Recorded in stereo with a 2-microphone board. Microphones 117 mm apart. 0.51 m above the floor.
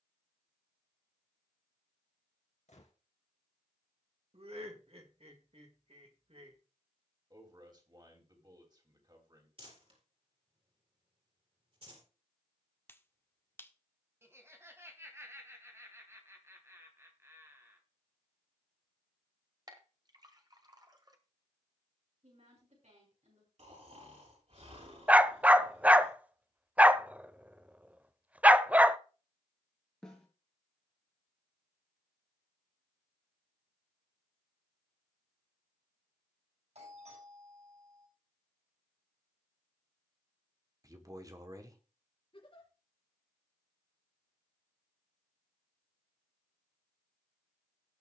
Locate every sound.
2.7 s a gunshot: 85° left, 2.5 m
4.3 s laughter: 60° right (ahead or behind), 2.5 m
7.3 s a man speaking: 40° right (ahead or behind), 3 m
9.6 s crumpling: 55° right (ahead or behind), 4.5 m
12.9 s a finger snap: 20° left (ahead or behind), 1.0 m
14.2 s laughter: 20° right (ahead or behind), 3 m
19.7 s a clink: 35° right (ahead or behind), 1.6 m
22.2 s a woman speaking: 80° right, 7 m
23.6 s snoring: 70° right (ahead or behind), 8 m
25.1 s a dog barking: 15° right (ahead or behind), 0.6 m
30.0 s a snare drum: 5° left (ahead or behind), 3.5 m
36.8 s a doorbell: 70° right (ahead or behind), 7.5 m
40.8 s a man speaking: 30° right (ahead or behind), 1.5 m
42.3 s a giggle: 50° left (ahead or behind), 4 m